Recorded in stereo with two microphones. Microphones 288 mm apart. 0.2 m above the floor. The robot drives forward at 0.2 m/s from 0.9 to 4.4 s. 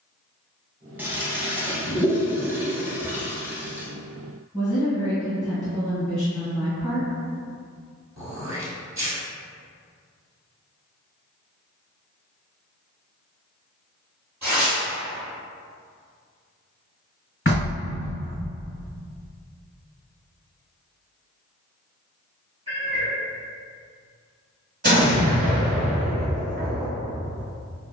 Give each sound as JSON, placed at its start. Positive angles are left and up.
{"t": 1.0, "sound": "a toilet flushing", "side_deg": -5, "distance_m": 0.5}
{"t": 4.5, "sound": "a woman speaking", "side_deg": -15, "distance_m": 1.2}
{"t": 8.2, "sound": "throat clearing", "side_deg": -65, "distance_m": 0.6}
{"t": 14.4, "sound": "tearing paper", "side_deg": -70, "distance_m": 1.9}
{"t": 17.4, "sound": "knocking", "side_deg": 40, "distance_m": 1.4}
{"t": 22.7, "sound": "a cat meowing", "side_deg": -55, "distance_m": 0.8}
{"t": 24.8, "sound": "an explosion", "side_deg": -35, "distance_m": 0.9}